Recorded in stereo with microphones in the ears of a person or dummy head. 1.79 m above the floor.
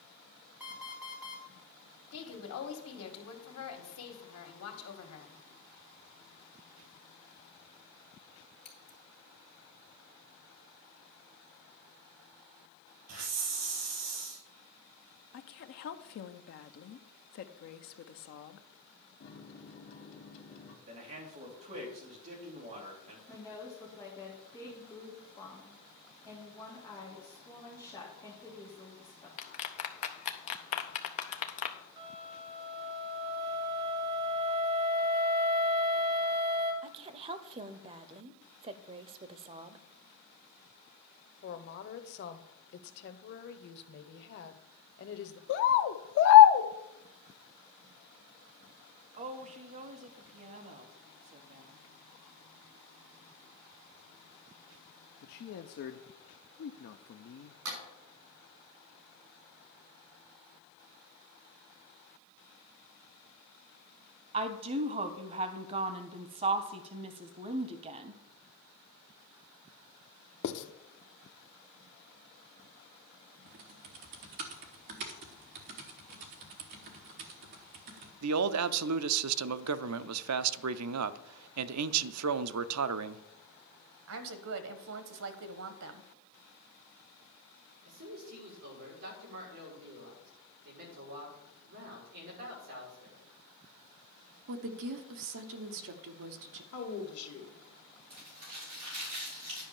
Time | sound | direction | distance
0.6 | an alarm clock | 5° right (ahead or behind) | 1.2 m
2.1 | a woman speaking | 85° left | 2 m
8.7 | scissors | 45° left (ahead or behind) | 3 m
13.1 | a hiss | 75° right (ahead or behind) | 3 m
15.3 | a woman speaking | 55° left (ahead or behind) | 0.7 m
19.2 | a microwave | 50° left (ahead or behind) | 1.7 m
20.9 | a man speaking | 30° right (ahead or behind) | 2.5 m
23.3 | a woman speaking | 20° left (ahead or behind) | 3 m
29.4 | a clap | 35° left (ahead or behind) | 0.5 m
32.0 | a flute | 20° right (ahead or behind) | 1.2 m
36.8 | a woman speaking | 30° right (ahead or behind) | 0.6 m
41.4 | a woman speaking | 55° left (ahead or behind) | 1.1 m
45.5 | a bird | 65° left (ahead or behind) | 0.7 m
49.1 | a woman speaking | 35° right (ahead or behind) | 1.2 m
55.2 | a man speaking | 50° left (ahead or behind) | 0.6 m
57.6 | a clap | 70° right (ahead or behind) | 6 m
64.3 | a woman speaking | 35° right (ahead or behind) | 0.8 m
70.4 | writing | 60° left (ahead or behind) | 0.8 m
73.5 | typing on a keyboard | 40° right (ahead or behind) | 0.9 m
78.2 | a man speaking | 85° right | 0.5 m
84.1 | a woman speaking | 70° right (ahead or behind) | 1.3 m
87.8 | a man speaking | 45° right (ahead or behind) | 5.5 m
94.5 | a woman speaking | 60° right (ahead or behind) | 1.0 m
96.7 | a woman speaking | 75° left (ahead or behind) | 1.8 m
98.1 | crumpling | 25° right (ahead or behind) | 4 m